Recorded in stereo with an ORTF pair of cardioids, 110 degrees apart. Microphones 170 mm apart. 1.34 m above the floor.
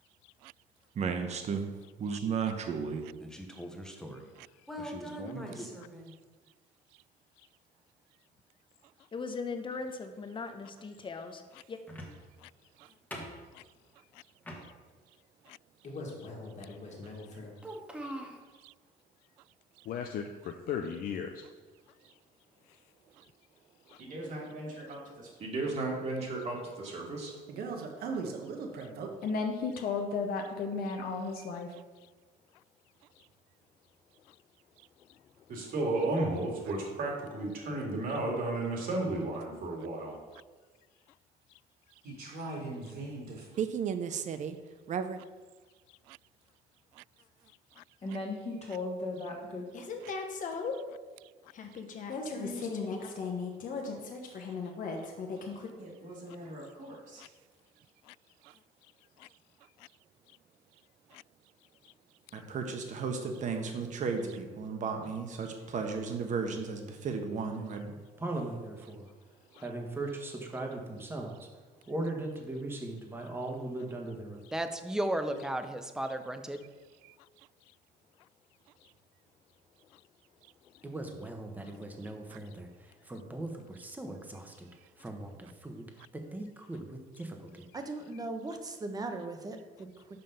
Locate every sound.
0.9 s a man speaking: 40° right, 0.8 m
3.2 s a man speaking: 5° left, 1.1 m
4.7 s a woman speaking: straight ahead, 1.8 m
9.1 s a woman speaking: 30° left, 0.8 m
11.9 s a cupboard door: 10° left, 1.3 m
15.8 s a man speaking: 45° left, 1.9 m
17.6 s a child speaking: 5° right, 1.4 m
19.9 s a man speaking: 60° left, 0.5 m
24.0 s a man speaking: 50° right, 2.5 m
25.4 s a man speaking: 40° right, 1.8 m
27.5 s a man speaking: 65° right, 1.2 m
29.2 s a woman speaking: 65° left, 0.8 m
35.5 s a man speaking: 55° right, 2.5 m
42.0 s a man speaking: 70° right, 3.5 m
43.6 s a woman speaking: 45° right, 0.6 m
48.0 s a woman speaking: 40° left, 1.7 m
49.7 s a woman speaking: 50° left, 1.1 m
52.1 s a woman speaking: 55° left, 1.1 m
55.8 s a woman speaking: 50° right, 2.5 m
62.3 s a man speaking: 45° right, 1.2 m
68.2 s a man speaking: 15° right, 1.3 m
74.5 s a woman speaking: 5° right, 0.6 m
80.8 s a man speaking: 10° right, 1.1 m
87.7 s a woman speaking: 20° right, 0.9 m